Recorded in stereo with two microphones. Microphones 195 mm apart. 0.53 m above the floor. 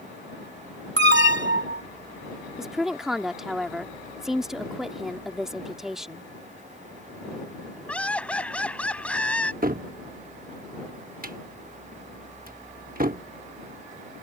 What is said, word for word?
His prudent conduct, however, seems to acquit him of this imputation.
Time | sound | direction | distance
1.0 | an alarm | 65° right (ahead or behind) | ?
2.6 | a woman speaking | centre (ahead or behind) | ?
7.9 | laughter | 5° left (ahead or behind) | ?
9.6 | a cupboard door | 45° right (ahead or behind) | ?